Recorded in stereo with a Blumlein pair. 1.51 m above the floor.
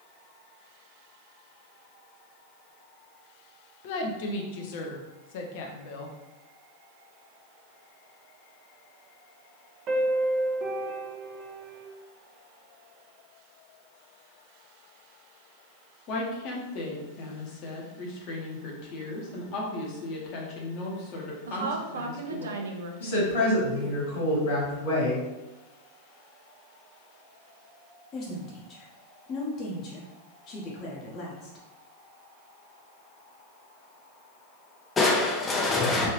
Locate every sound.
3.8 s a woman speaking: 50° left, 0.6 m
9.9 s a piano: 35° right, 0.7 m
16.1 s a woman speaking: 40° left, 1.0 m
21.5 s a woman speaking: 65° right, 0.6 m
23.0 s a woman speaking: 60° left, 1.8 m
28.1 s a woman speaking: 35° left, 0.9 m
35.0 s crushing: 15° left, 0.6 m